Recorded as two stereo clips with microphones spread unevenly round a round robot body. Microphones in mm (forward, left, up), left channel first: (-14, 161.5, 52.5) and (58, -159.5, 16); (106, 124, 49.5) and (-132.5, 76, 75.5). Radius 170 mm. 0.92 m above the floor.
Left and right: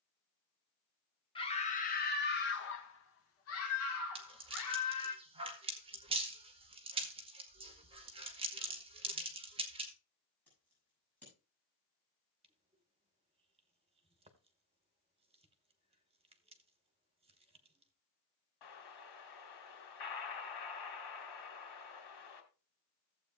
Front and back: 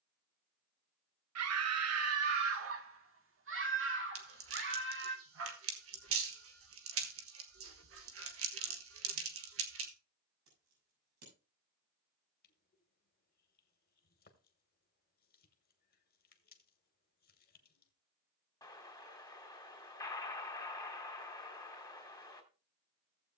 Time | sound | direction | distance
1.4 | a scream | straight behind | 1.2 m
4.2 | a rattle | 145° right | 1.5 m
10.5 | scissors | 170° right | 6.5 m
12.4 | crushing | 15° right | 1.3 m
18.6 | an explosion | 90° left | 3.5 m